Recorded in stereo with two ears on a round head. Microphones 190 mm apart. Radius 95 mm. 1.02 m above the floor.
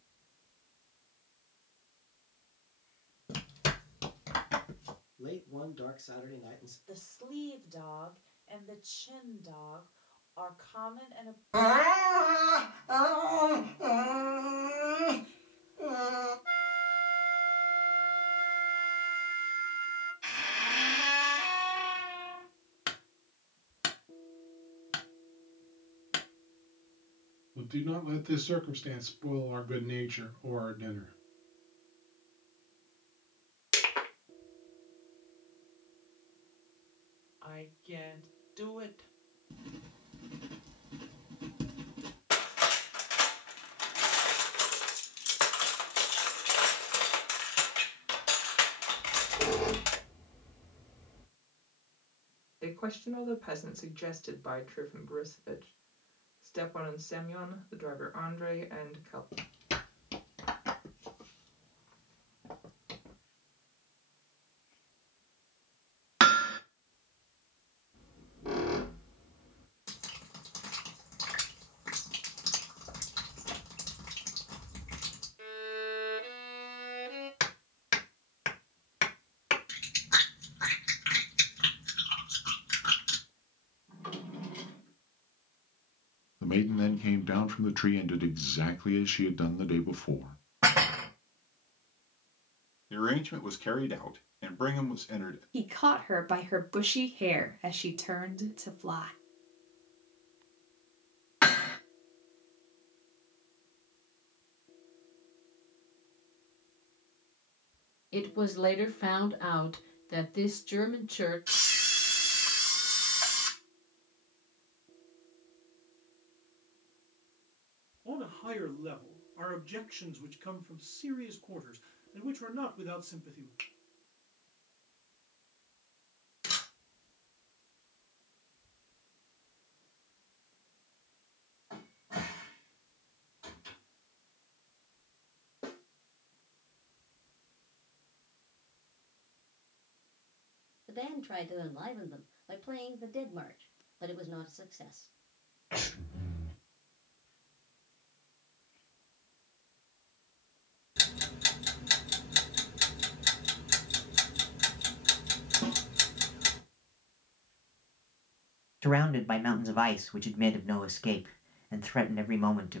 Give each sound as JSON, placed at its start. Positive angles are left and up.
{"t": 3.3, "sound": "footsteps", "side_deg": 45, "distance_m": 1.5}
{"t": 5.2, "sound": "a man speaking", "side_deg": 15, "distance_m": 2.5}
{"t": 6.9, "sound": "a woman speaking", "side_deg": -20, "distance_m": 3.0}
{"t": 11.5, "sound": "crying", "side_deg": -15, "distance_m": 3.0}
{"t": 16.4, "sound": "a flute", "side_deg": 10, "distance_m": 3.5}
{"t": 20.2, "sound": "a squeak", "side_deg": 0, "distance_m": 3.0}
{"t": 22.9, "sound": "a clunk", "side_deg": 65, "distance_m": 0.7}
{"t": 27.6, "sound": "a man speaking", "side_deg": -45, "distance_m": 1.0}
{"t": 33.7, "sound": "crushing", "side_deg": 20, "distance_m": 1.0}
{"t": 37.4, "sound": "a woman speaking", "side_deg": -5, "distance_m": 3.0}
{"t": 39.5, "sound": "writing", "side_deg": -20, "distance_m": 0.7}
{"t": 42.3, "sound": "cutlery clinking", "side_deg": 75, "distance_m": 0.6}
{"t": 49.0, "sound": "a squeak", "side_deg": 0, "distance_m": 2.5}
{"t": 52.6, "sound": "a woman speaking", "side_deg": 5, "distance_m": 2.5}
{"t": 59.3, "sound": "footsteps", "side_deg": 35, "distance_m": 1.3}
{"t": 66.2, "sound": "hammering", "side_deg": -55, "distance_m": 0.6}
{"t": 67.9, "sound": "a squeak", "side_deg": -5, "distance_m": 2.0}
{"t": 69.9, "sound": "dripping", "side_deg": 15, "distance_m": 1.9}
{"t": 75.4, "sound": "a violin", "side_deg": -35, "distance_m": 0.6}
{"t": 77.4, "sound": "hammering", "side_deg": 40, "distance_m": 1.5}
{"t": 79.7, "sound": "chewing", "side_deg": 15, "distance_m": 1.5}
{"t": 83.9, "sound": "a drawer", "side_deg": -10, "distance_m": 2.5}
{"t": 86.4, "sound": "a man speaking", "side_deg": 75, "distance_m": 0.6}
{"t": 90.6, "sound": "dishes clattering", "side_deg": -15, "distance_m": 0.8}
{"t": 92.9, "sound": "a man speaking", "side_deg": 25, "distance_m": 0.8}
{"t": 95.5, "sound": "a woman speaking", "side_deg": -30, "distance_m": 0.7}
{"t": 101.4, "sound": "hammering", "side_deg": 5, "distance_m": 1.9}
{"t": 108.1, "sound": "a woman speaking", "side_deg": 50, "distance_m": 1.4}
{"t": 111.5, "sound": "a camera shutter", "side_deg": -15, "distance_m": 2.0}
{"t": 118.0, "sound": "a man speaking", "side_deg": -35, "distance_m": 1.7}
{"t": 123.6, "sound": "a finger snap", "side_deg": -15, "distance_m": 0.7}
{"t": 126.4, "sound": "a camera shutter", "side_deg": 25, "distance_m": 1.0}
{"t": 131.7, "sound": "a cupboard door", "side_deg": -15, "distance_m": 2.5}
{"t": 135.6, "sound": "a snare drum", "side_deg": 15, "distance_m": 2.0}
{"t": 140.9, "sound": "a woman speaking", "side_deg": -20, "distance_m": 1.2}
{"t": 145.7, "sound": "breathing", "side_deg": 10, "distance_m": 2.5}
{"t": 151.0, "sound": "ticking", "side_deg": 45, "distance_m": 1.6}
{"t": 155.6, "sound": "a snare drum", "side_deg": -30, "distance_m": 1.2}
{"t": 158.8, "sound": "a man speaking", "side_deg": 10, "distance_m": 0.7}